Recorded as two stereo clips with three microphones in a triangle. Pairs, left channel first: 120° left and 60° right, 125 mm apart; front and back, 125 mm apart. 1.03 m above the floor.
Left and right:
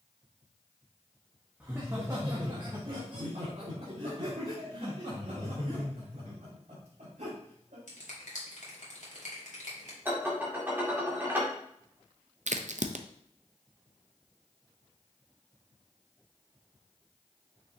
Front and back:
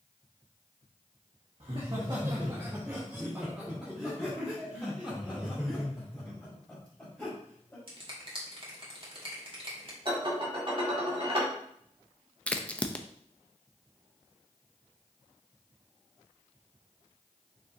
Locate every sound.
1.6 s laughter: 135° right, 1.3 m; by 7.8 s 75° right, 4 m
7.9 s a finger snap: 135° left, 2 m
10.1 s dishes clattering: 135° right, 1.9 m
12.5 s a crack: 80° right, 0.5 m